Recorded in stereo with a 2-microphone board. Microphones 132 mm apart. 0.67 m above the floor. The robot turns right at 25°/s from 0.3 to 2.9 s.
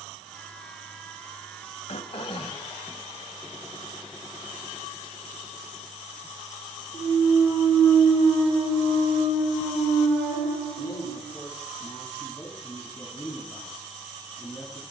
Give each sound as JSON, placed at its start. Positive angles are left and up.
{"t": 1.9, "sound": "throat clearing", "side_deg": 45, "distance_m": 0.6}
{"t": 6.9, "sound": "a clunk", "side_deg": -20, "distance_m": 3.0}
{"t": 10.8, "sound": "a man speaking", "side_deg": 25, "distance_m": 1.3}